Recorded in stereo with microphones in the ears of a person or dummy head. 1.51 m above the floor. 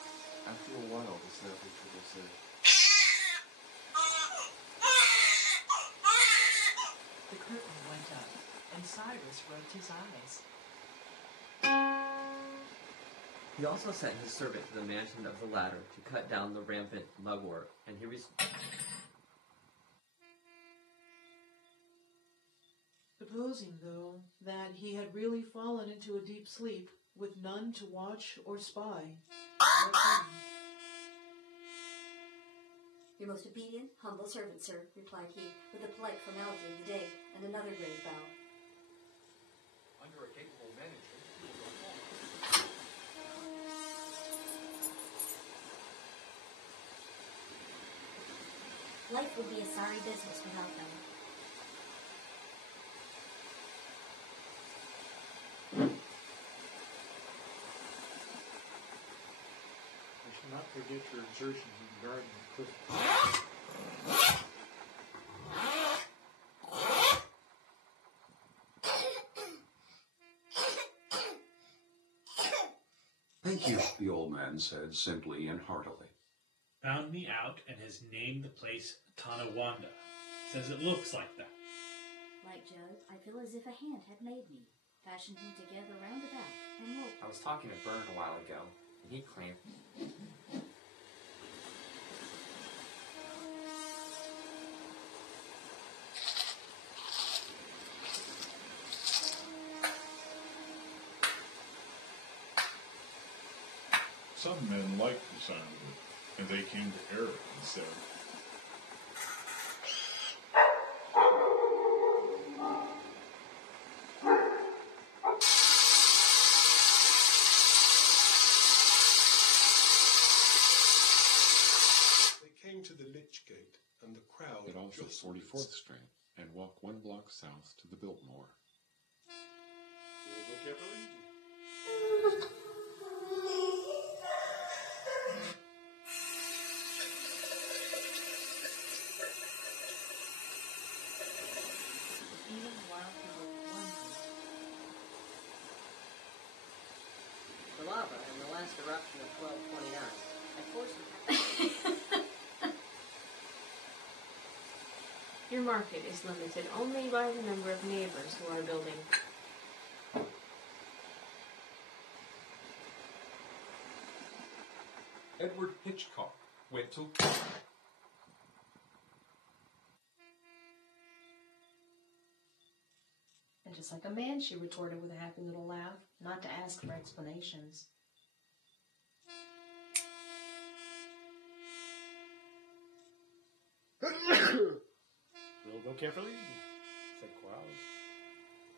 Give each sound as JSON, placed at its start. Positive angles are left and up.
{"t": 0.5, "sound": "a man speaking", "side_deg": -35, "distance_m": 0.5}
{"t": 2.6, "sound": "a baby crying", "side_deg": -30, "distance_m": 0.8}
{"t": 7.3, "sound": "a woman speaking", "side_deg": 15, "distance_m": 1.1}
{"t": 11.6, "sound": "a guitar", "side_deg": -25, "distance_m": 1.4}
{"t": 13.6, "sound": "a man speaking", "side_deg": -75, "distance_m": 0.9}
{"t": 18.4, "sound": "cutlery clinking", "side_deg": 30, "distance_m": 1.6}
{"t": 23.2, "sound": "a woman speaking", "side_deg": 15, "distance_m": 1.8}
{"t": 29.6, "sound": "an alarm", "side_deg": 75, "distance_m": 0.9}
{"t": 33.2, "sound": "a woman speaking", "side_deg": -20, "distance_m": 1.8}
{"t": 40.0, "sound": "a man speaking", "side_deg": 10, "distance_m": 2.0}
{"t": 42.4, "sound": "a thud", "side_deg": -20, "distance_m": 2.0}
{"t": 44.3, "sound": "keys jangling", "side_deg": -20, "distance_m": 1.2}
{"t": 49.1, "sound": "a woman speaking", "side_deg": -45, "distance_m": 0.9}
{"t": 55.7, "sound": "a whoosh", "side_deg": 15, "distance_m": 0.8}
{"t": 60.2, "sound": "a man speaking", "side_deg": -25, "distance_m": 1.7}
{"t": 62.9, "sound": "a zipper", "side_deg": 35, "distance_m": 0.7}
{"t": 68.8, "sound": "a cough", "side_deg": -70, "distance_m": 0.9}
{"t": 73.4, "sound": "a man speaking", "side_deg": -40, "distance_m": 0.9}
{"t": 76.8, "sound": "a man speaking", "side_deg": -45, "distance_m": 1.1}
{"t": 82.4, "sound": "a woman speaking", "side_deg": -30, "distance_m": 1.8}
{"t": 87.2, "sound": "a man speaking", "side_deg": -30, "distance_m": 1.0}
{"t": 89.6, "sound": "a whoosh", "side_deg": 45, "distance_m": 1.2}
{"t": 96.2, "sound": "chewing", "side_deg": 45, "distance_m": 0.5}
{"t": 99.8, "sound": "a clap", "side_deg": -25, "distance_m": 0.8}
{"t": 104.4, "sound": "a man speaking", "side_deg": -55, "distance_m": 1.0}
{"t": 109.0, "sound": "a camera shutter", "side_deg": 20, "distance_m": 1.9}
{"t": 110.5, "sound": "a dog barking", "side_deg": 15, "distance_m": 2.5}
{"t": 115.4, "sound": "a drill", "side_deg": 35, "distance_m": 1.2}
{"t": 122.4, "sound": "a man speaking", "side_deg": 55, "distance_m": 1.0}
{"t": 124.7, "sound": "a man speaking", "side_deg": -30, "distance_m": 0.6}
{"t": 130.2, "sound": "a man speaking", "side_deg": 30, "distance_m": 1.0}
{"t": 131.9, "sound": "laughter", "side_deg": 20, "distance_m": 1.2}
{"t": 136.1, "sound": "a running tap", "side_deg": 10, "distance_m": 2.0}
{"t": 142.3, "sound": "a man speaking", "side_deg": -10, "distance_m": 1.3}
{"t": 147.8, "sound": "a man speaking", "side_deg": -5, "distance_m": 1.8}
{"t": 151.3, "sound": "a giggle", "side_deg": 10, "distance_m": 1.6}
{"t": 155.5, "sound": "a woman speaking", "side_deg": 0, "distance_m": 1.3}
{"t": 159.1, "sound": "tapping", "side_deg": -30, "distance_m": 1.8}
{"t": 165.4, "sound": "a man speaking", "side_deg": 30, "distance_m": 1.3}
{"t": 167.2, "sound": "an explosion", "side_deg": 10, "distance_m": 0.6}
{"t": 173.7, "sound": "a woman speaking", "side_deg": 20, "distance_m": 1.8}
{"t": 176.8, "sound": "a cupboard door", "side_deg": 40, "distance_m": 1.2}
{"t": 179.9, "sound": "scissors", "side_deg": -60, "distance_m": 0.6}
{"t": 184.0, "sound": "a sneeze", "side_deg": -10, "distance_m": 0.5}
{"t": 185.6, "sound": "a man speaking", "side_deg": -35, "distance_m": 0.6}